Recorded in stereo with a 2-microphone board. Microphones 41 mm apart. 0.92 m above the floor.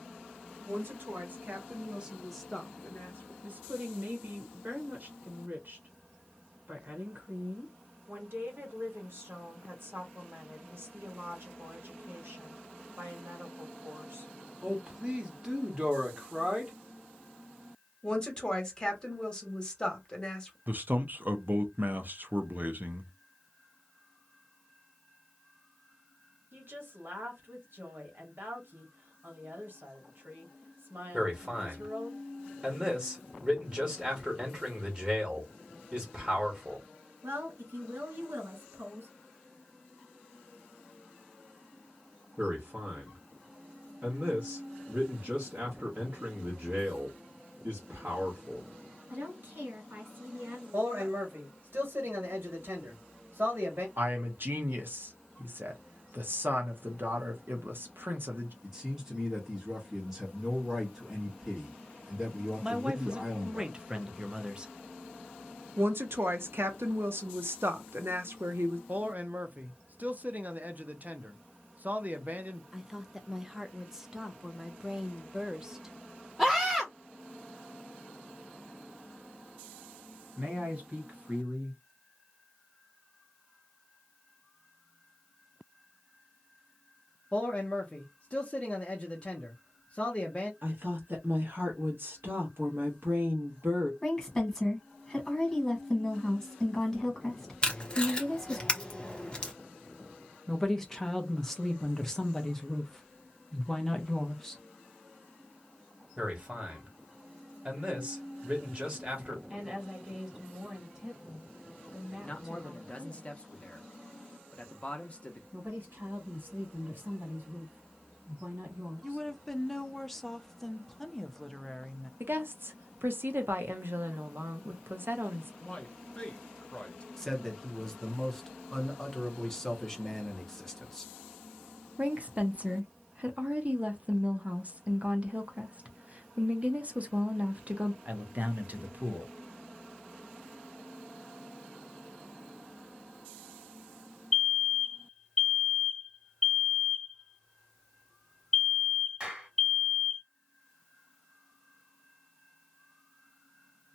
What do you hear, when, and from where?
0.7 s a woman speaking: 65° right (ahead or behind), 1.3 m; by 3.3 s 50° left (ahead or behind), 0.9 m
3.4 s a woman speaking: 45° right (ahead or behind), 1.0 m
8.1 s a woman speaking: 60° right (ahead or behind), 1.4 m
14.6 s a man speaking: 25° right (ahead or behind), 1.1 m
18.0 s a woman speaking: 20° left (ahead or behind), 1.1 m
20.7 s a man speaking: 50° right (ahead or behind), 0.5 m
26.5 s a woman speaking: 60° right (ahead or behind), 1.3 m
31.1 s a man speaking: 25° right (ahead or behind), 1.3 m
37.2 s a woman speaking: 70° right (ahead or behind), 1.6 m
42.4 s a man speaking: 40° right (ahead or behind), 0.9 m
49.1 s a woman speaking: 60° right (ahead or behind), 1.7 m
50.7 s a man speaking: 60° right (ahead or behind), 1.5 m
54.0 s a man speaking: 55° right (ahead or behind), 0.8 m
58.6 s a man speaking: 5° right (ahead or behind), 1.2 m
62.6 s a man speaking: 20° right (ahead or behind), 0.5 m
65.8 s a woman speaking: 70° right (ahead or behind), 0.7 m
68.9 s a man speaking: 40° right (ahead or behind), 0.5 m
72.7 s a woman speaking: 15° right (ahead or behind), 0.6 m
76.4 s a scream: 10° right (ahead or behind), 1.0 m
80.4 s a man speaking: 35° right (ahead or behind), 1.2 m
87.3 s a man speaking: 30° left (ahead or behind), 0.6 m
90.6 s a woman speaking: 55° right (ahead or behind), 0.9 m
94.0 s a woman speaking: 10° left (ahead or behind), 1.1 m
97.6 s tape being pulled: 25° left (ahead or behind), 0.7 m
100.5 s a woman speaking: 10° left (ahead or behind), 0.7 m
106.2 s a man speaking: 30° right (ahead or behind), 1.4 m
109.5 s a woman speaking: 15° right (ahead or behind), 1.6 m
112.2 s a man speaking: 30° left (ahead or behind), 0.8 m
115.5 s a woman speaking: 50° right (ahead or behind), 1.5 m
119.0 s a woman speaking: 10° left (ahead or behind), 0.5 m
122.2 s a woman speaking: 60° right (ahead or behind), 0.7 m
125.6 s a man speaking: 30° left (ahead or behind), 0.7 m
127.2 s a man speaking: 15° left (ahead or behind), 0.8 m
132.0 s a woman speaking: 35° right (ahead or behind), 0.5 m
138.1 s a man speaking: 40° right (ahead or behind), 0.7 m
144.3 s a fire alarm: 10° left (ahead or behind), 1.6 m
149.2 s a clap: 25° right (ahead or behind), 1.5 m